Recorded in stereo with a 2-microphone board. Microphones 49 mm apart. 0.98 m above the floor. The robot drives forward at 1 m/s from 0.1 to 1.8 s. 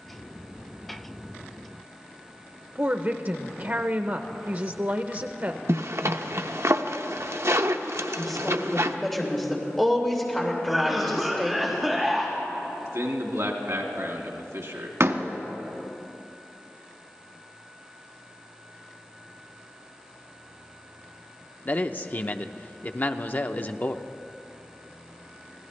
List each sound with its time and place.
2.8 s a woman speaking: 40° right (ahead or behind), 0.6 m
5.7 s a zipper: 70° right (ahead or behind), 0.6 m
8.2 s a woman speaking: 5° left (ahead or behind), 3 m
10.7 s a cough: centre (ahead or behind), 1.2 m
12.8 s a man speaking: 75° right (ahead or behind), 2.5 m
15.0 s a door slam: 60° right (ahead or behind), 0.8 m
21.6 s a man speaking: 40° left (ahead or behind), 0.6 m